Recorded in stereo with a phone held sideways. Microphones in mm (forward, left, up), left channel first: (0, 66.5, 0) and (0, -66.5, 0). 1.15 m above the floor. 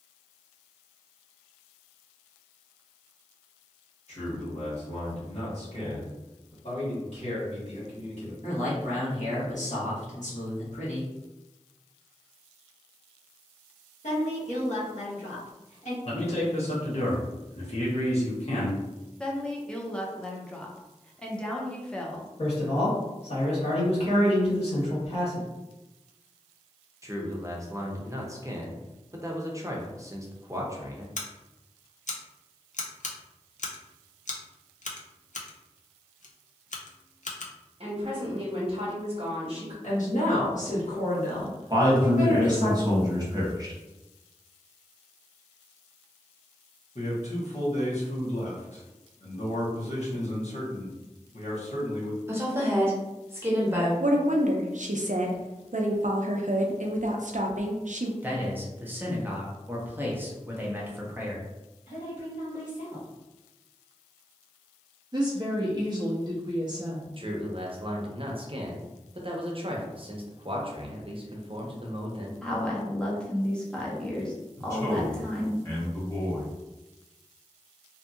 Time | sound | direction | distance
4.1 | a man speaking | 60° left (ahead or behind) | 1.5 m
6.6 | a man speaking | 65° left (ahead or behind) | 1.7 m
8.4 | a man speaking | 70° left (ahead or behind) | 1.2 m
14.0 | a woman speaking | 65° left (ahead or behind) | 1.2 m
16.1 | a man speaking | 55° left (ahead or behind) | 1.0 m
19.2 | a woman speaking | 10° left (ahead or behind) | 0.6 m
22.4 | a man speaking | 55° left (ahead or behind) | 1.5 m
27.0 | a man speaking | 25° right (ahead or behind) | 0.6 m
31.2 | scissors | 75° left (ahead or behind) | 0.5 m
37.8 | a woman speaking | 50° right (ahead or behind) | 0.9 m
39.8 | a woman speaking | 75° left (ahead or behind) | 1.4 m
41.7 | a man speaking | 30° right (ahead or behind) | 0.9 m
47.0 | a man speaking | 60° left (ahead or behind) | 1.0 m
52.3 | a woman speaking | 20° right (ahead or behind) | 0.8 m
54.0 | a woman speaking | 80° right | 0.5 m
58.2 | a man speaking | 15° right (ahead or behind) | 0.6 m
61.9 | a woman speaking | 80° left | 1.7 m
65.1 | a woman speaking | 35° right (ahead or behind) | 0.6 m
67.2 | a man speaking | 45° right (ahead or behind) | 0.7 m
72.4 | a woman speaking | 5° left (ahead or behind) | 0.7 m
74.6 | a man speaking | 25° left (ahead or behind) | 1.5 m